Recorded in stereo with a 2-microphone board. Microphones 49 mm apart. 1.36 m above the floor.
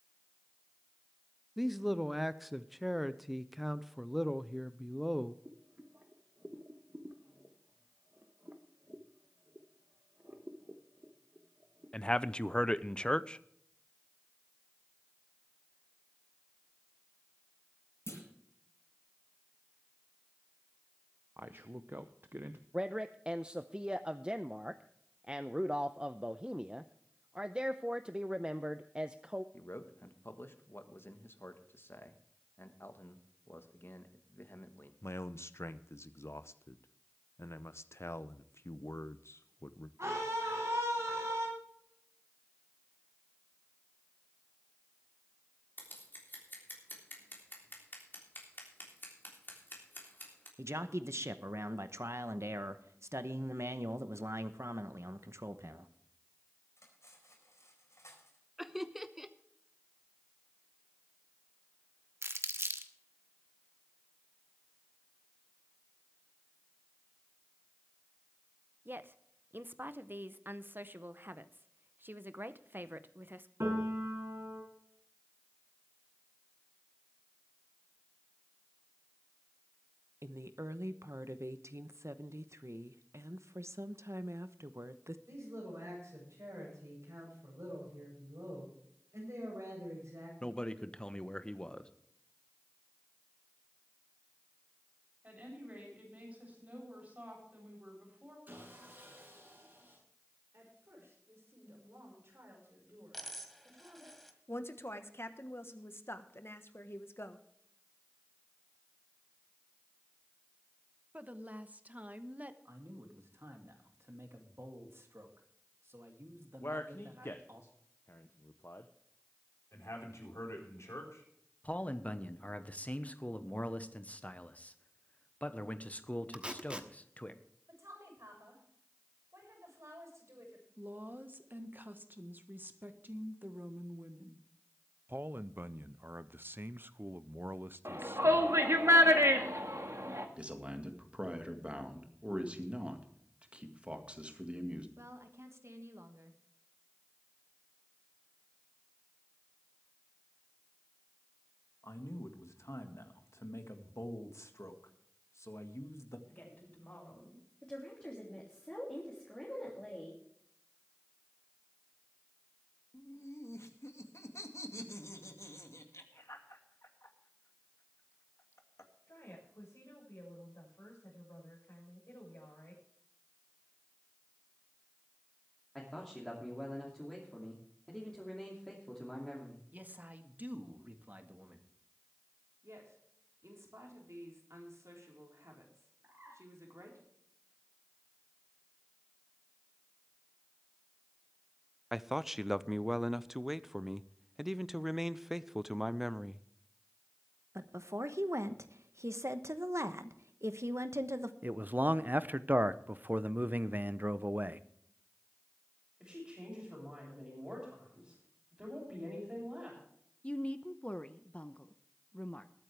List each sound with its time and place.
1.6 s a man speaking: 5° right (ahead or behind), 0.5 m
5.5 s boiling: 40° right (ahead or behind), 1.2 m
11.9 s a man speaking: 20° left (ahead or behind), 0.5 m
18.1 s a clunk: 70° left (ahead or behind), 5.5 m
21.4 s a man speaking: 50° right (ahead or behind), 0.6 m
22.7 s a man speaking: 20° right (ahead or behind), 0.5 m
29.5 s a man speaking: 50° left (ahead or behind), 1.4 m
35.0 s a man speaking: 65° left (ahead or behind), 0.6 m
40.0 s a scream: 75° right (ahead or behind), 10 m
45.8 s scissors: 45° left (ahead or behind), 3.5 m
50.6 s a man speaking: 70° right (ahead or behind), 0.8 m
56.8 s cutlery clinking: 80° left, 4.5 m
58.6 s laughter: 5° right (ahead or behind), 0.8 m
62.2 s crumpling: 65° right (ahead or behind), 1.4 m
68.8 s a woman speaking: 45° right (ahead or behind), 0.6 m
73.6 s a piano: 70° right (ahead or behind), 4.5 m
80.2 s a woman speaking: 75° right (ahead or behind), 0.9 m
85.3 s a man speaking: 75° right (ahead or behind), 8.5 m
90.4 s a man speaking: 20° left (ahead or behind), 1.0 m
95.2 s a woman speaking: 35° right (ahead or behind), 7.5 m
98.5 s sawing: 45° right (ahead or behind), 8.5 m
100.5 s a woman speaking: 60° right (ahead or behind), 5.5 m
103.1 s a dropped coin: 5° left (ahead or behind), 1.7 m
104.5 s a woman speaking: 55° left (ahead or behind), 1.3 m
111.1 s a woman speaking: 30° right (ahead or behind), 1.1 m
112.7 s a man speaking: 60° right (ahead or behind), 2.5 m
116.6 s a man speaking: 60° left (ahead or behind), 0.9 m
119.7 s a man speaking: 85° left, 4.5 m
121.6 s a man speaking: 30° left (ahead or behind), 1.1 m
126.3 s tape being pulled: 25° right (ahead or behind), 1.2 m
127.7 s a woman speaking: 80° right, 7 m
130.8 s a woman speaking: 40° right (ahead or behind), 1.5 m
135.1 s a man speaking: 45° right (ahead or behind), 0.6 m
137.8 s a shout: 80° right, 1.8 m
140.4 s a man speaking: 25° right (ahead or behind), 1.9 m
145.0 s a woman speaking: 65° right (ahead or behind), 1.8 m
151.8 s a man speaking: 80° left, 1.8 m
156.3 s a woman speaking: 45° left (ahead or behind), 7.5 m
157.6 s a woman speaking: 20° left (ahead or behind), 3 m
162.9 s laughter: 75° left (ahead or behind), 2 m
169.1 s a woman speaking: 70° left (ahead or behind), 6 m
175.8 s a man speaking: 15° left (ahead or behind), 2.5 m
179.7 s a man speaking: 35° right (ahead or behind), 1.6 m
182.6 s a woman speaking: 80° right, 4.5 m
186.0 s a bird: 60° right (ahead or behind), 4 m
191.9 s a man speaking: 5° right (ahead or behind), 0.5 m
197.6 s a woman speaking: 75° right (ahead or behind), 1.1 m
201.4 s a man speaking: 40° right (ahead or behind), 0.6 m
206.0 s a woman speaking: 25° right (ahead or behind), 6.5 m
210.2 s a woman speaking: 25° left (ahead or behind), 0.7 m